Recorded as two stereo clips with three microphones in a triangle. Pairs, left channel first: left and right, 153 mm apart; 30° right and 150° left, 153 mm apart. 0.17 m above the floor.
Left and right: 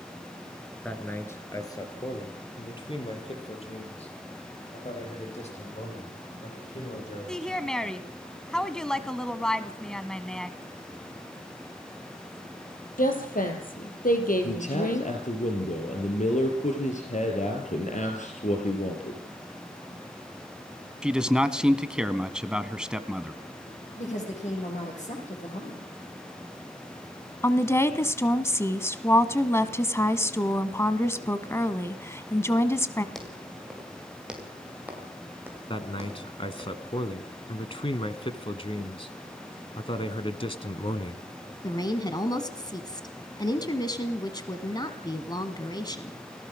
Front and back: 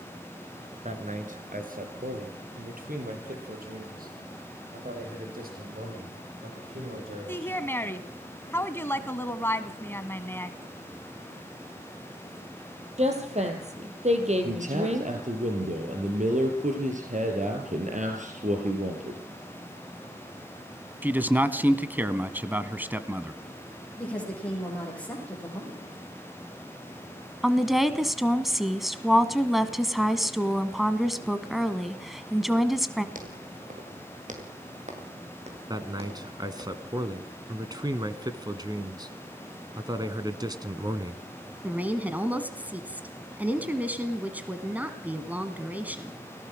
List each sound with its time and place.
0.8 s a man speaking: 170° left, 3 m; by 7.5 s 130° left, 12 m
7.3 s a woman speaking: 10° left, 1.2 m
13.0 s a woman speaking: 110° left, 4 m
14.4 s a man speaking: 120° left, 3.5 m
21.0 s a man speaking: 160° right, 1.0 m
24.0 s a woman speaking: 50° left, 7 m
27.4 s a woman speaking: 65° left, 1.1 m
33.1 s footsteps: straight behind, 5.5 m; by 36.7 s 160° right, 7 m
35.7 s a man speaking: 110° left, 1.2 m
41.6 s a woman speaking: 85° left, 1.4 m